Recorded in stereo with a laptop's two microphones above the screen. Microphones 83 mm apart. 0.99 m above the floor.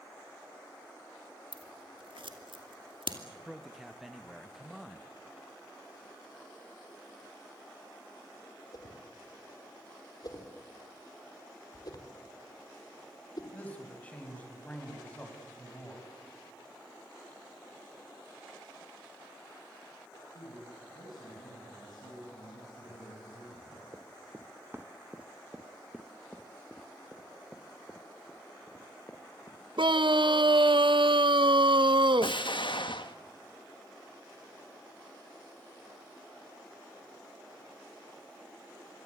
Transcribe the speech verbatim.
Throw the cap anywhere. Come on. This would have changed the range results more. Boo!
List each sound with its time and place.
1.5 s scissors: 75° right (ahead or behind), 2.5 m
3.5 s a man speaking: 5° right (ahead or behind), 0.8 m
8.7 s a whoosh: 45° left (ahead or behind), 4 m
13.5 s a man speaking: 15° left (ahead or behind), 6 m
20.3 s a man speaking: 55° left (ahead or behind), 7.5 m
23.9 s running footsteps: 45° right (ahead or behind), 1.9 m; by 29.6 s 25° left (ahead or behind), 5 m
29.8 s a scream: 70° right (ahead or behind), 0.7 m
32.2 s an explosion: 70° left (ahead or behind), 1.4 m